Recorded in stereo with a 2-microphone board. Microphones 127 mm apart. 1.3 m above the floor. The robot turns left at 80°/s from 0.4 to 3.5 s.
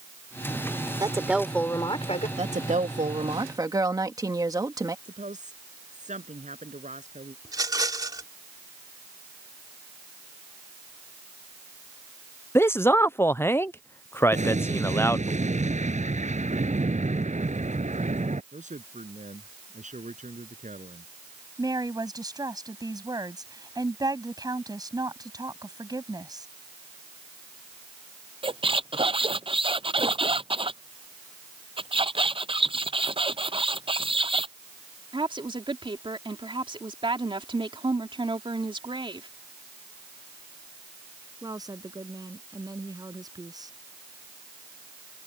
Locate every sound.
1.0 s a woman speaking: 145° right; by 2.3 s 115° left
2.4 s a woman speaking: 60° right; by 5.0 s 150° right
5.0 s a woman speaking: 75° right (ahead or behind)
7.5 s a rattle: 30° right (ahead or behind)
12.6 s a man speaking: 20° left (ahead or behind)
14.3 s an explosion: 70° right (ahead or behind)
18.5 s a man speaking: 80° right
21.6 s a woman speaking: 30° right (ahead or behind)
28.4 s a squeak: 45° right (ahead or behind)
35.1 s a woman speaking: 40° right (ahead or behind)
41.4 s a woman speaking: 30° right (ahead or behind)